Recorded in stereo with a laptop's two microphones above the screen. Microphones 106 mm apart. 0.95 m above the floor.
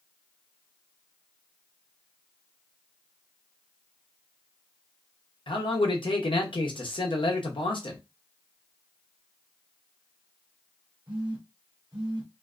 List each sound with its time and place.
5.5 s a man speaking: 60° left (ahead or behind), 0.7 m
11.1 s a phone buzzing: 45° right (ahead or behind), 0.8 m